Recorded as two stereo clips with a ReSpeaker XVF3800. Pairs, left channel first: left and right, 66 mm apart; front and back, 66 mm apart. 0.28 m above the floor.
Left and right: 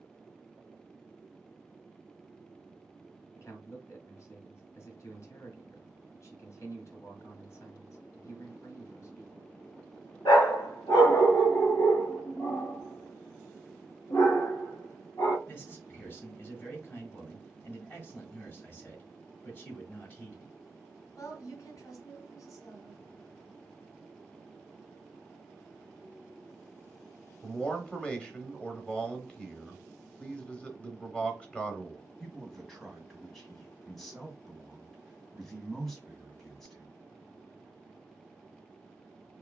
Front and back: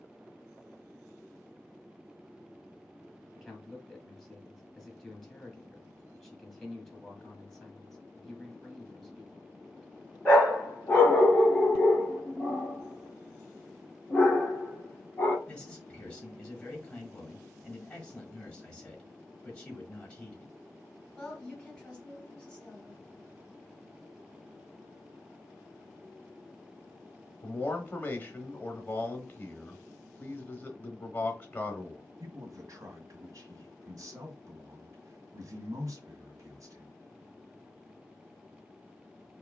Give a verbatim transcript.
The Count looked at Mercedes, as if to interrogate her. She continued to walk on in silence, and he refrained from speaking. Missus Pearson is a very kind woman, and an excellent nurse, I said, but she would not heed me. Well, you can trust me, Missus Gallagher. For more information or to volunteer, please visit LibriVox dot org. People of the tribe to which he himself belonged would be most bitter against him.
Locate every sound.
3.4 s a man speaking: 85° left, 1.6 m
10.2 s a dog barking: 60° left, 1.6 m
15.5 s a man speaking: 65° left, 1.6 m
21.2 s a woman speaking: 70° left, 2.5 m
27.4 s a man speaking: 30° left, 1.0 m
32.2 s a man speaking: straight behind, 2 m